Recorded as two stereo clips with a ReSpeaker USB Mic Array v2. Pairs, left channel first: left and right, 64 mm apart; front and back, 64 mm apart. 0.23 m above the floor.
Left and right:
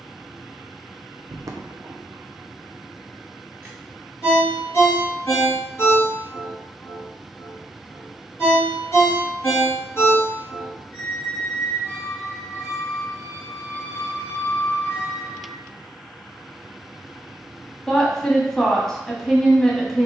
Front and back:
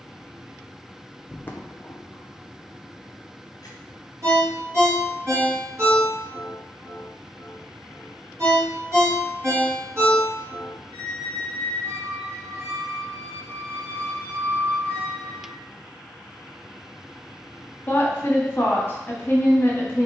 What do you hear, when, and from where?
1.3 s footsteps: 70° right, 0.7 m; by 3.8 s 25° right, 2 m
4.2 s a ringtone: 140° left, 2.5 m
10.9 s a squeak: 140° left, 1.7 m
17.9 s a woman speaking: 10° left, 1.3 m